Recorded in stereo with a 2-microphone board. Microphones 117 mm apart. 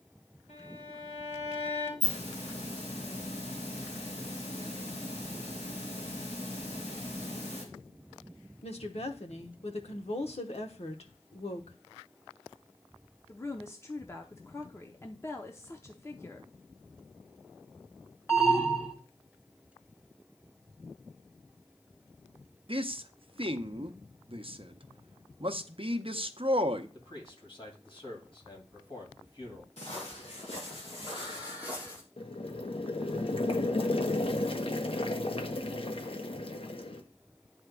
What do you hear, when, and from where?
0.5 s a violin: 70° left (ahead or behind), 2 m
2.0 s a hiss: 75° left (ahead or behind), 3.5 m
8.6 s a woman speaking: 60° left (ahead or behind), 1.0 m
13.3 s a woman speaking: 25° left (ahead or behind), 0.6 m
18.3 s an alarm: 20° left (ahead or behind), 1.4 m
22.7 s a man speaking: 50° right (ahead or behind), 0.6 m
26.9 s a man speaking: 45° left (ahead or behind), 2 m
29.8 s footsteps: 65° left (ahead or behind), 2.5 m; by 32.0 s 25° left (ahead or behind), 2 m
32.2 s boiling: 50° left (ahead or behind), 0.7 m